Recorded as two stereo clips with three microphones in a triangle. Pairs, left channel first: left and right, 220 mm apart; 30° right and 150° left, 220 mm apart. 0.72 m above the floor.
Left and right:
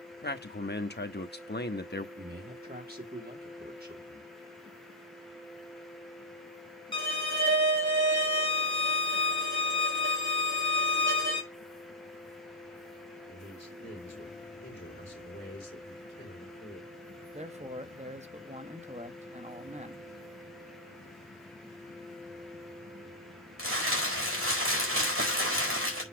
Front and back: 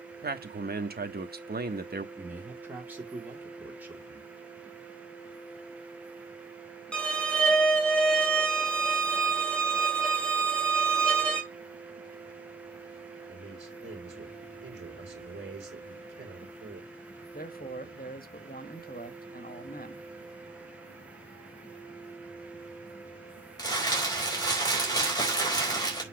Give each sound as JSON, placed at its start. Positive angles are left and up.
{"t": 0.2, "sound": "a man speaking", "azimuth_deg": 115, "distance_m": 1.1}
{"t": 2.1, "sound": "a man speaking", "azimuth_deg": -130, "distance_m": 2.0}
{"t": 6.9, "sound": "a violin", "azimuth_deg": -115, "distance_m": 3.0}
{"t": 13.3, "sound": "a man speaking", "azimuth_deg": 125, "distance_m": 2.5}
{"t": 17.3, "sound": "a man speaking", "azimuth_deg": -45, "distance_m": 1.1}
{"t": 23.6, "sound": "crumpling", "azimuth_deg": -100, "distance_m": 4.5}